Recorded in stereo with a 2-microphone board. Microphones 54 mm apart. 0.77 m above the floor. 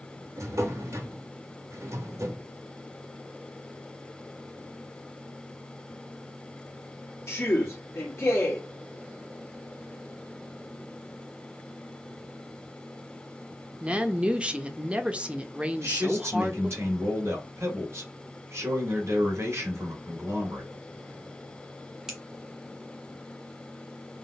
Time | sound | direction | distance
0.4 | a drawer | 65° right (ahead or behind) | 0.7 m
7.3 | a man speaking | 50° left (ahead or behind) | 1.4 m
13.8 | a woman speaking | 20° right (ahead or behind) | 0.5 m
15.8 | a man speaking | 55° right (ahead or behind) | 1.9 m
22.1 | a finger snap | 10° right (ahead or behind) | 1.1 m